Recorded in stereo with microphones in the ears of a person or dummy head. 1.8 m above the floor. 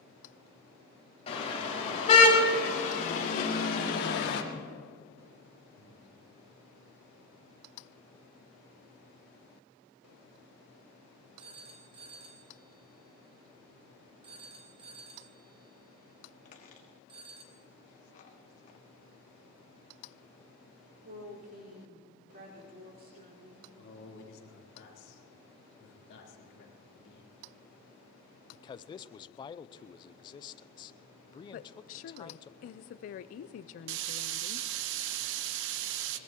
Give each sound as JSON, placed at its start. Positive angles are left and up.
{"t": 1.3, "sound": "a car horn", "side_deg": 35, "distance_m": 5.5}
{"t": 5.8, "sound": "breathing", "side_deg": 35, "distance_m": 7.5}
{"t": 11.4, "sound": "a phone ringing", "side_deg": -30, "distance_m": 1.7}
{"t": 16.4, "sound": "a squeak", "side_deg": 35, "distance_m": 1.8}
{"t": 21.0, "sound": "a woman speaking", "side_deg": -50, "distance_m": 4.5}
{"t": 23.8, "sound": "a man speaking", "side_deg": 65, "distance_m": 4.0}
{"t": 28.5, "sound": "a man speaking", "side_deg": 25, "distance_m": 0.5}
{"t": 31.5, "sound": "a woman speaking", "side_deg": 45, "distance_m": 0.6}
{"t": 33.9, "sound": "frying", "side_deg": -75, "distance_m": 0.7}